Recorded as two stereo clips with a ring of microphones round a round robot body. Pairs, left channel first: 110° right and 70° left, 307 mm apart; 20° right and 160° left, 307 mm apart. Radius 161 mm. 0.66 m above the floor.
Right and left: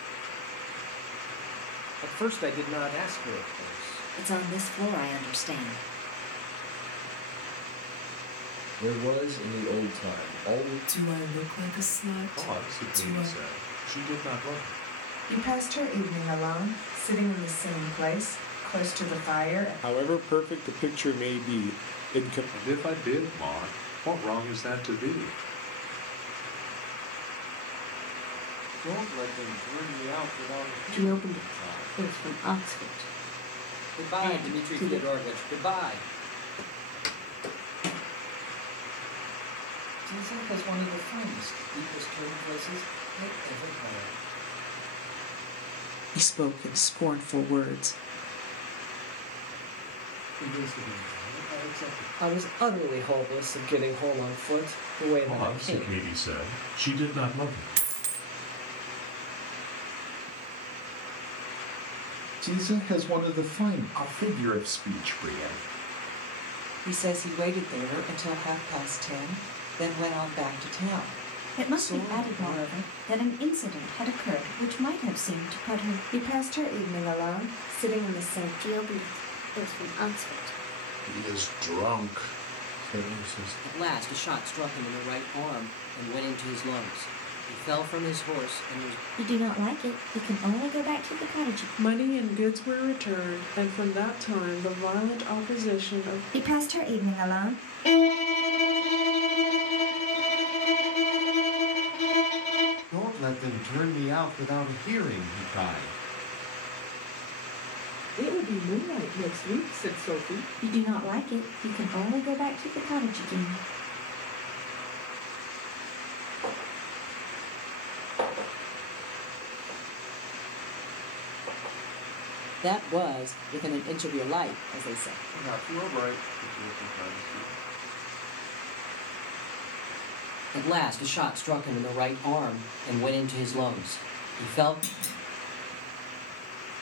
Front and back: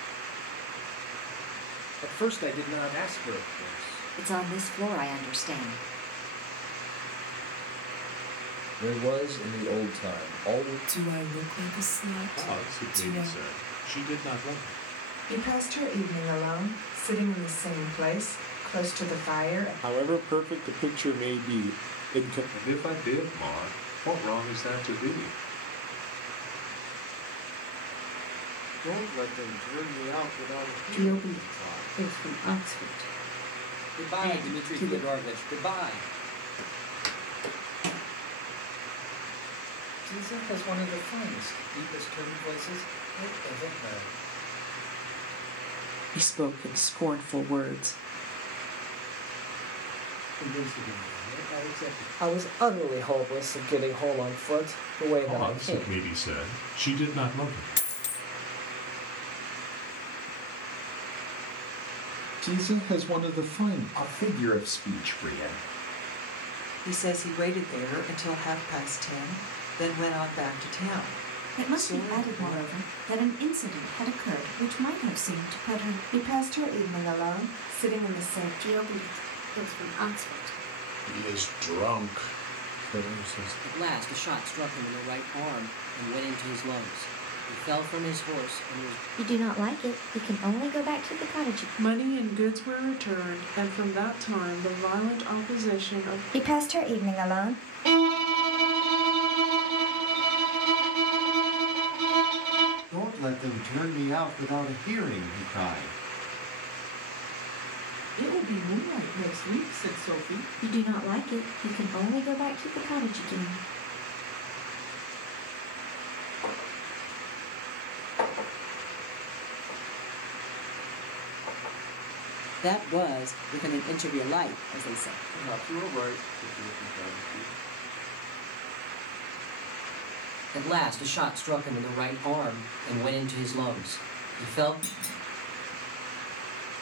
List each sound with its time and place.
2.0 s a man speaking: 40° left, 0.8 m; by 4.1 s 70° right, 1.4 m
4.2 s a woman speaking: 120° right, 0.9 m
8.8 s a man speaking: 100° left, 0.8 m
10.9 s a woman speaking: 145° right, 1.9 m
12.3 s a man speaking: 5° left, 0.9 m
15.3 s a woman speaking: 55° right, 2 m
19.8 s a man speaking: 150° right, 0.5 m
22.5 s a man speaking: 20° right, 1.1 m
28.8 s a man speaking: 50° right, 1.2 m
30.9 s a woman speaking: 35° right, 0.7 m
34.0 s a man speaking: 70° right, 1.2 m
36.6 s footsteps: 175° right, 1.5 m; by 38.1 s 165° right, 0.9 m
40.1 s a man speaking: 15° left, 1.3 m
46.1 s a woman speaking: 120° right, 0.6 m
50.4 s a man speaking: 70° right, 1.5 m
52.2 s a man speaking: 90° left, 0.7 m
55.2 s a man speaking: 15° left, 2.0 m
57.8 s a dropped coin: 35° left, 1.0 m
62.4 s a man speaking: 100° left, 1.0 m
64.0 s a man speaking: 30° left, 1.1 m
66.8 s a woman speaking: straight ahead, 1.3 m
71.6 s a woman speaking: 160° left, 1.3 m
76.1 s a woman speaking: 170° left, 1.4 m
78.6 s a woman speaking: 170° right, 0.9 m
81.1 s a man speaking: 120° left, 0.9 m
83.6 s a man speaking: 155° right, 0.7 m
89.2 s a woman speaking: 75° left, 0.8 m
91.8 s a woman speaking: 170° right, 0.9 m
96.3 s a woman speaking: 70° left, 0.8 m
97.8 s a violin: straight behind, 0.9 m
102.9 s a man speaking: 160° right, 1.8 m
108.2 s a woman speaking: 165° left, 1.6 m
110.6 s a woman speaking: 15° right, 1.0 m
116.4 s a clink: 10° right, 1.5 m
122.6 s a woman speaking: 5° left, 0.6 m
125.3 s a man speaking: 80° right, 1.2 m
130.5 s a man speaking: 165° right, 1.5 m
134.8 s a clunk: 95° right, 0.8 m